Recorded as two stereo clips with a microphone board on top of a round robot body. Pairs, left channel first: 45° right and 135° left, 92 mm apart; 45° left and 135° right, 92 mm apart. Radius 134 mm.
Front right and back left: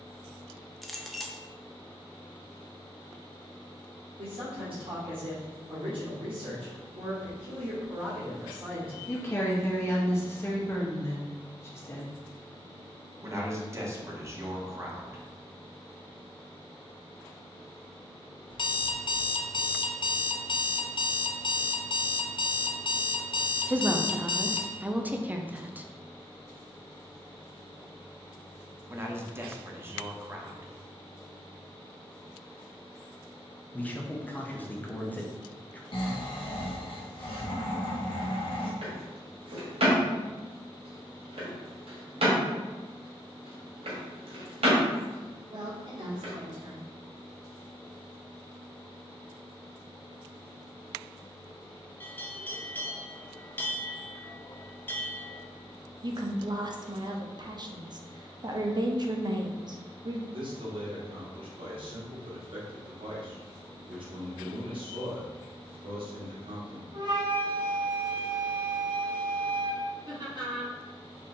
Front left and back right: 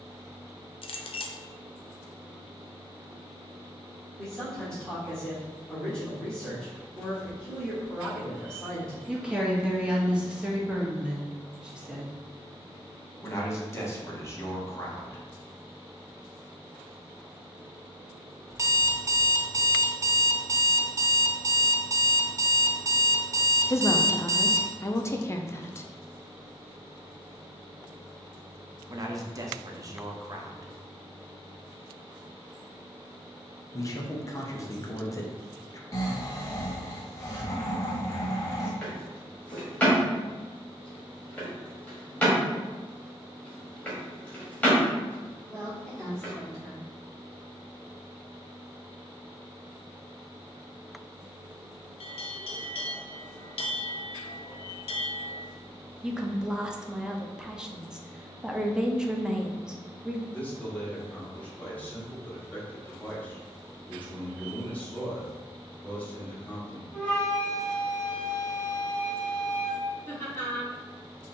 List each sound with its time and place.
0.8 s a clink: 45° left, 0.6 m
4.2 s a man speaking: 125° left, 2.0 m
9.1 s a woman speaking: 65° right, 1.2 m
13.2 s a man speaking: 90° left, 1.4 m
18.5 s an alarm clock: 80° right, 0.5 m
23.7 s a woman speaking: 75° left, 0.6 m
28.9 s a man speaking: 170° right, 0.9 m
33.7 s a man speaking: 15° left, 1.0 m
35.9 s snoring: 10° right, 0.8 m
38.8 s a drawer: 120° left, 1.5 m
45.5 s a woman speaking: 125° left, 1.9 m
52.0 s a bell: 25° left, 0.5 m
56.0 s a woman speaking: 145° left, 0.8 m
60.3 s a man speaking: 120° left, 1.8 m
66.9 s a flute: 120° left, 1.5 m
70.1 s laughter: 105° left, 2.0 m